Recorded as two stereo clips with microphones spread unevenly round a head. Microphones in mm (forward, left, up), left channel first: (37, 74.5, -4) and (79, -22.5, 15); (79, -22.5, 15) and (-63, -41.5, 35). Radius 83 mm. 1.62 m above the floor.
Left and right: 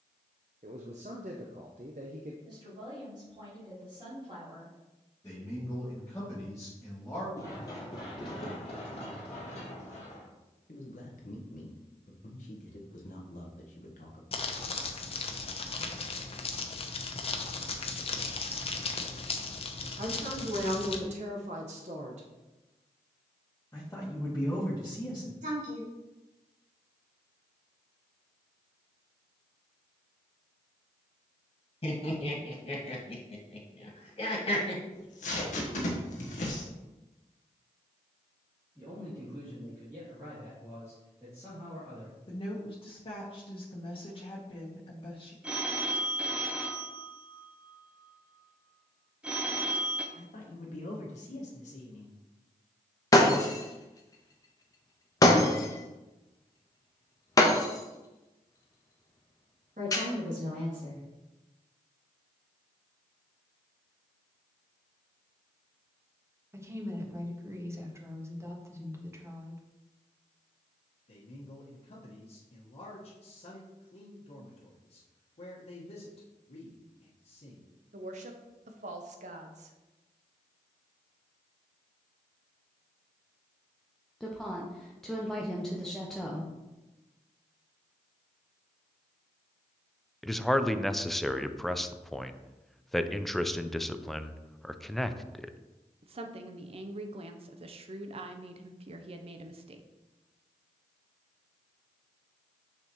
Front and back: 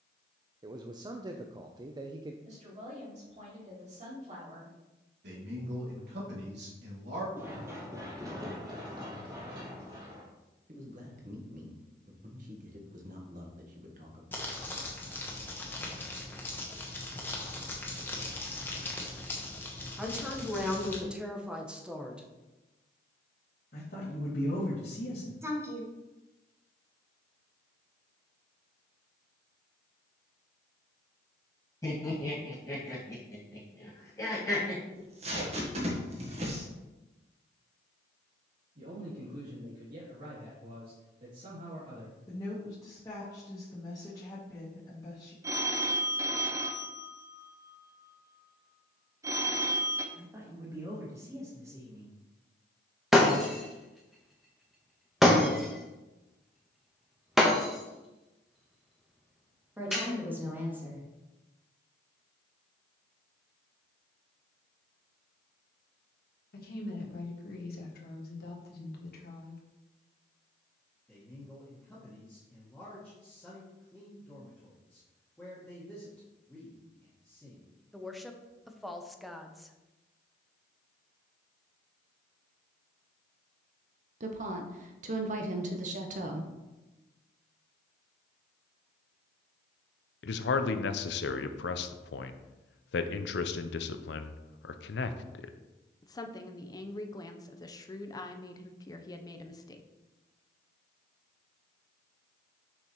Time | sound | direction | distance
0.6 | a man speaking | 110° right | 0.5 m
2.5 | a woman speaking | 130° right | 3.5 m
5.2 | a man speaking | 170° right | 2.5 m
7.4 | running footsteps | 165° left | 1.7 m
10.7 | a man speaking | 145° left | 1.3 m
14.3 | crumpling | 85° left | 0.9 m
20.0 | a woman speaking | 90° right | 1.1 m
23.7 | a man speaking | 45° left | 1.6 m
25.4 | a woman speaking | 100° right | 1.9 m
31.8 | laughter | 85° left | 1.8 m
34.9 | tape being pulled | 135° left | 1.2 m
38.8 | a man speaking | 145° right | 2.5 m
42.3 | a woman speaking | 75° left | 1.3 m
45.4 | a phone ringing | 130° right | 0.5 m
50.1 | a man speaking | 115° left | 1.6 m
53.1 | breaking glass | 125° left | 0.8 m
59.8 | a woman speaking | 95° right | 2.5 m
66.5 | a woman speaking | straight ahead | 1.6 m
71.1 | a man speaking | 95° left | 1.3 m
77.9 | a woman speaking | 85° right | 0.8 m
84.2 | a woman speaking | 155° right | 0.9 m
90.2 | a man speaking | 25° left | 0.5 m
96.0 | a woman speaking | 60° right | 0.7 m